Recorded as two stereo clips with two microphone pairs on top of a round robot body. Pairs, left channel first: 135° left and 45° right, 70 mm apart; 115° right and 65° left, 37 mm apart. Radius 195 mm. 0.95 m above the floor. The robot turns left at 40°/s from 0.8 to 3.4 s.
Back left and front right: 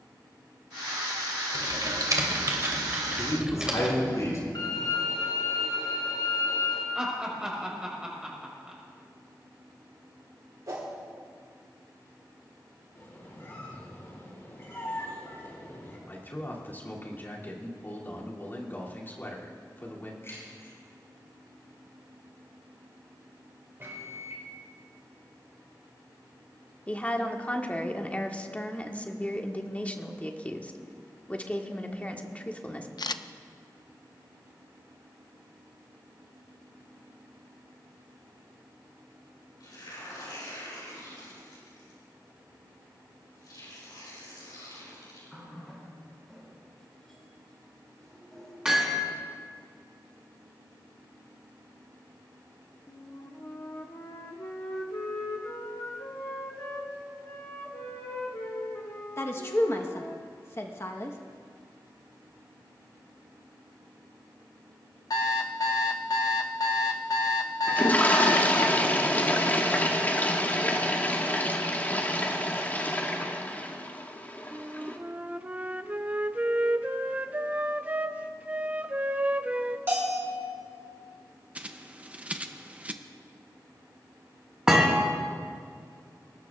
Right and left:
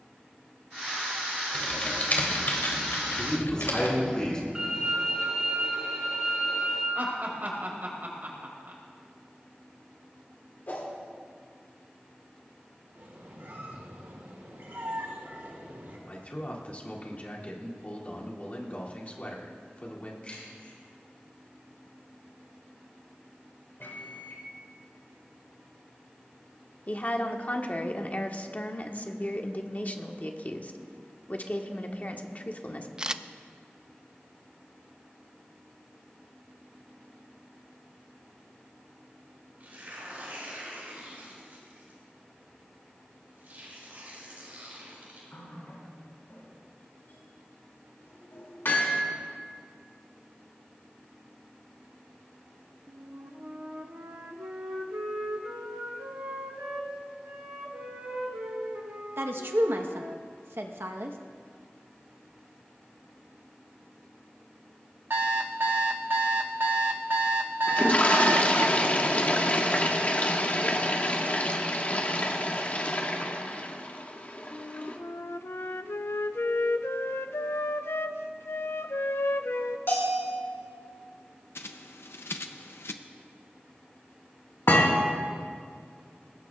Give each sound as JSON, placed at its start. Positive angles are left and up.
{"t": 1.5, "sound": "typing on a keyboard", "azimuth_deg": -45, "distance_m": 3.0}
{"t": 3.2, "sound": "a man speaking", "azimuth_deg": -170, "distance_m": 6.0}
{"t": 4.5, "sound": "a violin", "azimuth_deg": 135, "distance_m": 4.0}
{"t": 7.0, "sound": "laughter", "azimuth_deg": 35, "distance_m": 4.5}
{"t": 10.7, "sound": "a whoosh", "azimuth_deg": -75, "distance_m": 3.5}
{"t": 12.9, "sound": "a squeak", "azimuth_deg": 85, "distance_m": 3.5}
{"t": 16.1, "sound": "a man speaking", "azimuth_deg": -165, "distance_m": 2.5}
{"t": 20.2, "sound": "keys jangling", "azimuth_deg": -170, "distance_m": 7.0}
{"t": 23.8, "sound": "a microwave", "azimuth_deg": -95, "distance_m": 3.0}
{"t": 26.9, "sound": "a woman speaking", "azimuth_deg": -155, "distance_m": 1.5}
{"t": 33.0, "sound": "a camera shutter", "azimuth_deg": 135, "distance_m": 0.5}
{"t": 39.6, "sound": "tearing paper", "azimuth_deg": 110, "distance_m": 6.0}
{"t": 45.3, "sound": "a running tap", "azimuth_deg": -135, "distance_m": 7.5}
{"t": 48.6, "sound": "hammering", "azimuth_deg": -125, "distance_m": 3.5}
{"t": 52.9, "sound": "a flute", "azimuth_deg": 95, "distance_m": 0.8}
{"t": 59.2, "sound": "a woman speaking", "azimuth_deg": 80, "distance_m": 1.2}
{"t": 65.1, "sound": "an alarm clock", "azimuth_deg": 100, "distance_m": 0.5}
{"t": 67.7, "sound": "a toilet flushing", "azimuth_deg": -160, "distance_m": 1.6}
{"t": 74.5, "sound": "a flute", "azimuth_deg": -110, "distance_m": 0.5}
{"t": 79.9, "sound": "a bell", "azimuth_deg": -105, "distance_m": 4.5}
{"t": 81.5, "sound": "a bird", "azimuth_deg": -115, "distance_m": 0.6}
{"t": 84.7, "sound": "a thud", "azimuth_deg": -125, "distance_m": 2.5}